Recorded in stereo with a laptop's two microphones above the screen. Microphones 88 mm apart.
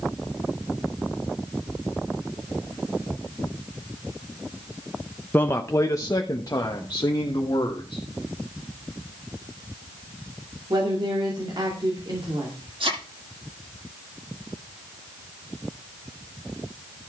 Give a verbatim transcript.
Some I played a second time, singing the words. Whether there is an active intellect.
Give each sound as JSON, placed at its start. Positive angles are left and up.
{"t": 5.3, "sound": "a man speaking", "side_deg": 20, "distance_m": 0.8}
{"t": 10.7, "sound": "a woman speaking", "side_deg": -55, "distance_m": 2.5}
{"t": 12.8, "sound": "a thud", "side_deg": -85, "distance_m": 10.0}